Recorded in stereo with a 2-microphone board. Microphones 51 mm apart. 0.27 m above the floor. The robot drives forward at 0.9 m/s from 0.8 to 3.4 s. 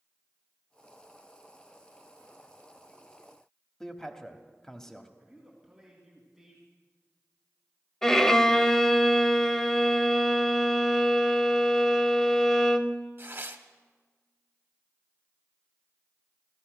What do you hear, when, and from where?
3.8 s a man speaking: 10° left (ahead or behind), 1.3 m
5.2 s a man speaking: 5° right (ahead or behind), 2.5 m
8.0 s a violin: 10° left (ahead or behind), 0.6 m
13.2 s tearing paper: 45° right (ahead or behind), 0.8 m